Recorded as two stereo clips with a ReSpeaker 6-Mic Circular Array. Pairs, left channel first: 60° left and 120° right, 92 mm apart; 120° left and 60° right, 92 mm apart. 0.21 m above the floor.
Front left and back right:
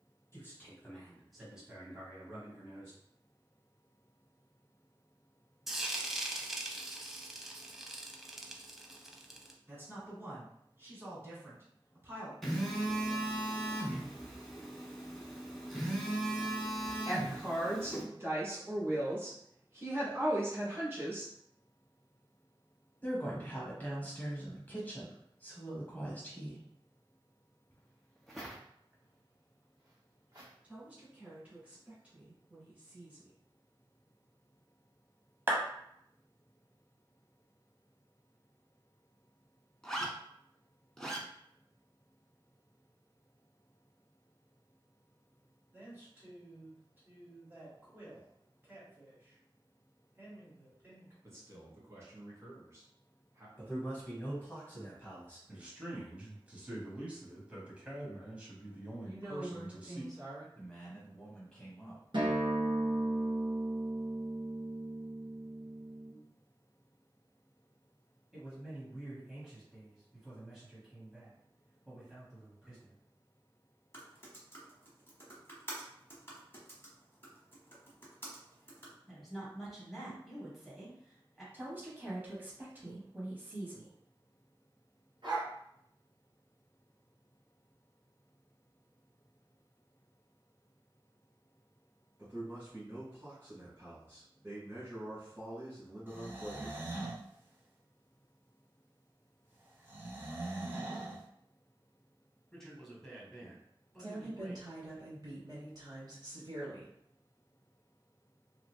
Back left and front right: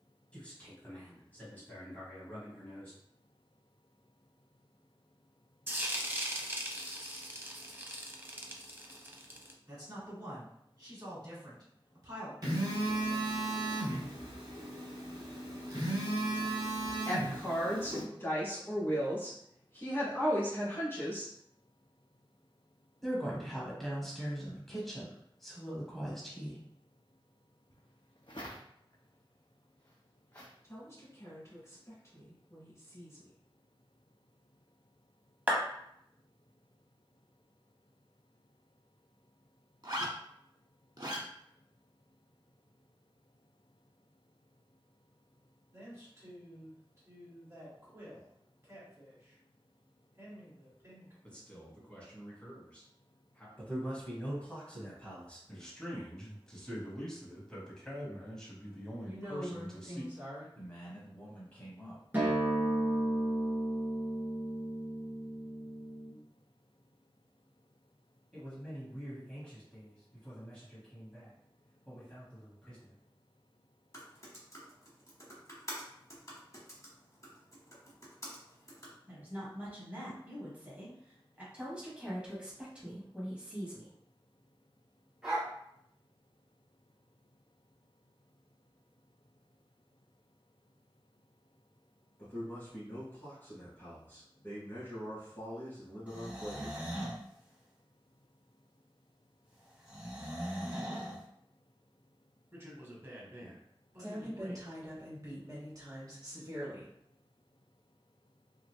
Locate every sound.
0.3 s a man speaking: 60° left, 1.3 m; by 3.0 s 170° right, 1.9 m
5.7 s frying: 40° right, 0.5 m
9.7 s a man speaking: 65° right, 1.7 m
12.4 s a phone buzzing: 25° right, 0.8 m
17.1 s a woman speaking: straight behind, 1.7 m
23.0 s a woman speaking: 40° left, 1.0 m
27.7 s footsteps: 130° left, 0.8 m; by 30.5 s 170° right, 1.7 m
30.6 s a woman speaking: 170° left, 1.8 m
35.5 s a clap: 105° right, 0.8 m
39.8 s a zipper: 25° right, 0.6 m
45.7 s a man speaking: 75° right, 1.8 m
51.2 s a man speaking: 165° right, 1.5 m
53.6 s a man speaking: 80° left, 1.4 m
55.5 s a man speaking: 170° right, 1.0 m
59.0 s a woman speaking: 120° right, 1.9 m
60.5 s a man speaking: 120° left, 1.1 m
62.1 s a guitar: 130° right, 1.4 m
68.3 s a man speaking: 170° left, 1.2 m
73.9 s typing on a keyboard: 105° left, 1.1 m
79.1 s a woman speaking: 30° right, 1.4 m
81.5 s a woman speaking: 115° right, 1.0 m
85.2 s a dog barking: 145° right, 1.7 m
92.2 s a man speaking: straight behind, 1.9 m
96.1 s snoring: 115° right, 1.1 m
102.5 s a man speaking: 20° right, 1.1 m
104.0 s a woman speaking: 95° right, 1.7 m